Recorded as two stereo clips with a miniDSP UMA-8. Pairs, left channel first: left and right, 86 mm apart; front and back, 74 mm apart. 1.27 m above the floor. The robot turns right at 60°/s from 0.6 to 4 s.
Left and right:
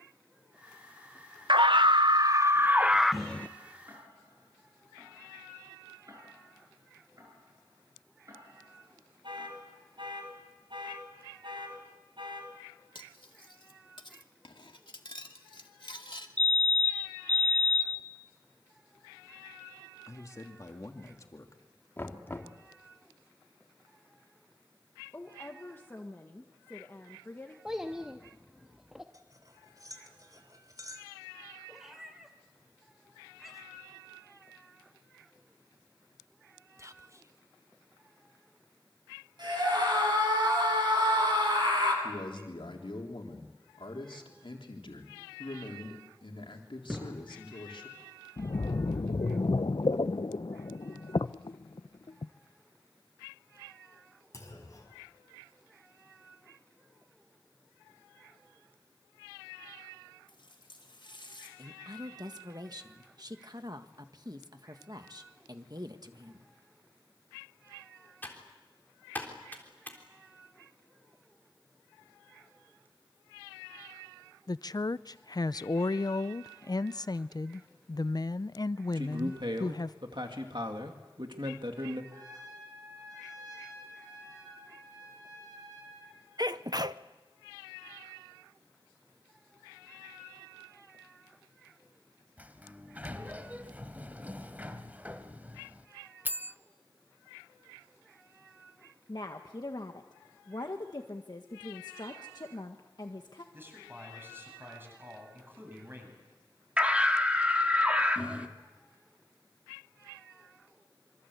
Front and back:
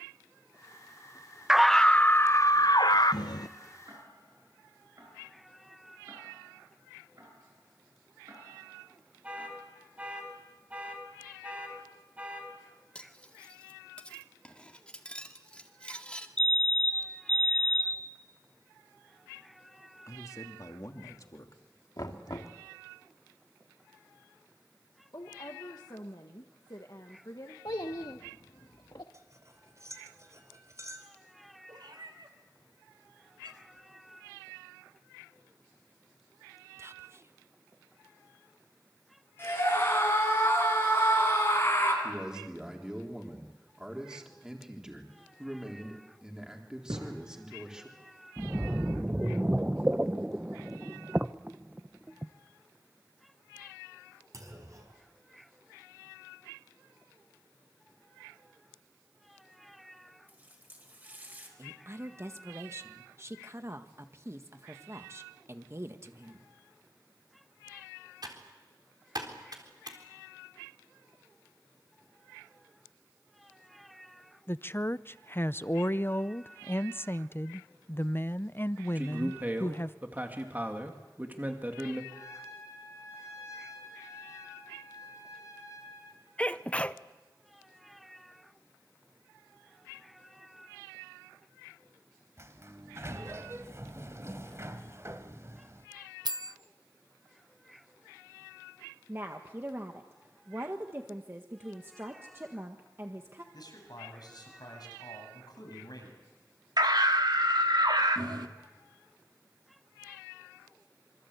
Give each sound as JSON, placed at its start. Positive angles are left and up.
{"t": 1.5, "sound": "a scream", "azimuth_deg": -100, "distance_m": 0.8}
{"t": 3.9, "sound": "ticking", "azimuth_deg": -150, "distance_m": 8.0}
{"t": 9.2, "sound": "an alarm", "azimuth_deg": -105, "distance_m": 5.5}
{"t": 12.9, "sound": "cutlery clinking", "azimuth_deg": 75, "distance_m": 1.8}
{"t": 16.4, "sound": "a fire alarm", "azimuth_deg": 45, "distance_m": 0.9}
{"t": 20.1, "sound": "a man speaking", "azimuth_deg": 40, "distance_m": 2.5}
{"t": 22.0, "sound": "knocking", "azimuth_deg": 25, "distance_m": 2.0}
{"t": 25.1, "sound": "a woman speaking", "azimuth_deg": 25, "distance_m": 1.6}
{"t": 27.6, "sound": "a child speaking", "azimuth_deg": -10, "distance_m": 1.1}
{"t": 29.1, "sound": "cutlery clinking", "azimuth_deg": -135, "distance_m": 3.0}
{"t": 31.7, "sound": "a cat meowing", "azimuth_deg": -175, "distance_m": 3.0}
{"t": 36.8, "sound": "whispering", "azimuth_deg": -135, "distance_m": 0.8}
{"t": 39.4, "sound": "a scream", "azimuth_deg": -55, "distance_m": 10.0}
{"t": 42.0, "sound": "a man speaking", "azimuth_deg": 100, "distance_m": 3.5}
{"t": 46.9, "sound": "a thud", "azimuth_deg": -175, "distance_m": 6.5}
{"t": 48.4, "sound": "a splash", "azimuth_deg": 110, "distance_m": 0.6}
{"t": 54.3, "sound": "a clunk", "azimuth_deg": 140, "distance_m": 5.0}
{"t": 60.3, "sound": "a running tap", "azimuth_deg": 115, "distance_m": 4.5}
{"t": 61.6, "sound": "a woman speaking", "azimuth_deg": -130, "distance_m": 1.6}
{"t": 68.2, "sound": "typing on a keyboard", "azimuth_deg": 160, "distance_m": 3.5}
{"t": 74.5, "sound": "a woman speaking", "azimuth_deg": 55, "distance_m": 0.5}
{"t": 79.0, "sound": "a man speaking", "azimuth_deg": -115, "distance_m": 2.0}
{"t": 82.1, "sound": "a trumpet", "azimuth_deg": -45, "distance_m": 7.5}
{"t": 86.4, "sound": "a sneeze", "azimuth_deg": -70, "distance_m": 0.9}
{"t": 92.4, "sound": "a sliding door", "azimuth_deg": -150, "distance_m": 1.4}
{"t": 96.2, "sound": "a bell", "azimuth_deg": -160, "distance_m": 0.5}
{"t": 99.1, "sound": "a woman speaking", "azimuth_deg": 125, "distance_m": 1.5}
{"t": 103.5, "sound": "a man speaking", "azimuth_deg": -25, "distance_m": 7.5}
{"t": 106.8, "sound": "a scream", "azimuth_deg": -165, "distance_m": 2.5}